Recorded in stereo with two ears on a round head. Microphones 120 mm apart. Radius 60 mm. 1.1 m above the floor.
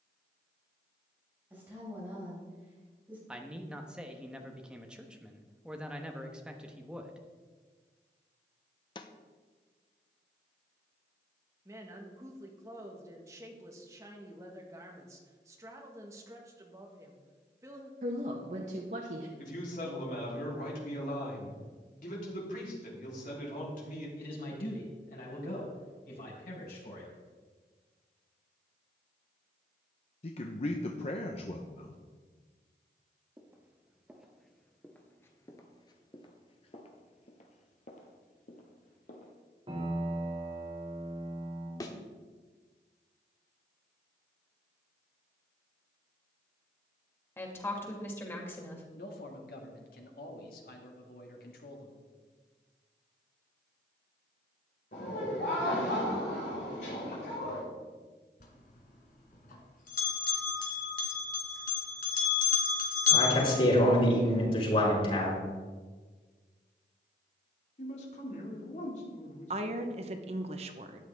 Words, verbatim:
I need not say he never became a churchman, or that I never expected he would. Men uncouthly clothed in shapeless, shiny leather garments straddled and stretched above him, filling. Her look went to what he had. If you settle the matter, write me a line. Give it to the priest, and he'll send it on to me. It is my duty, and I will go, if I perish for it. He can read the prayers well enough. I have talked with Mister Maxineff. No form of government can always either avoid or control them. I can't stay at home in the evening if there's a wedding in town. You must come here at once, Lord Whiston. Iron is an English word.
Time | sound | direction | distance
1.5 | a woman speaking | 15° right (ahead or behind) | 6 m
3.3 | a man speaking | 5° right (ahead or behind) | 1.1 m
8.9 | a snare drum | 35° left (ahead or behind) | 0.8 m
11.7 | a woman speaking | 20° right (ahead or behind) | 1.6 m
18.0 | a woman speaking | 60° right (ahead or behind) | 1.1 m
19.4 | a man speaking | 60° left (ahead or behind) | 3.5 m
24.2 | a man speaking | 80° left | 4.5 m
30.2 | a man speaking | 45° left (ahead or behind) | 0.9 m
33.4 | footsteps | 15° right (ahead or behind) | 1.7 m
39.7 | a piano | 40° right (ahead or behind) | 2.5 m
41.8 | a thud | 25° left (ahead or behind) | 1.2 m
47.4 | a woman speaking | 20° left (ahead or behind) | 2 m
49.0 | a man speaking | 80° left | 2 m
54.9 | laughter | 65° left (ahead or behind) | 4.5 m
58.4 | a bell | 65° left (ahead or behind) | 2 m
63.1 | a man speaking | 45° left (ahead or behind) | 4.5 m
67.8 | a man speaking | 55° left (ahead or behind) | 2.5 m
69.5 | a woman speaking | 50° right (ahead or behind) | 1.0 m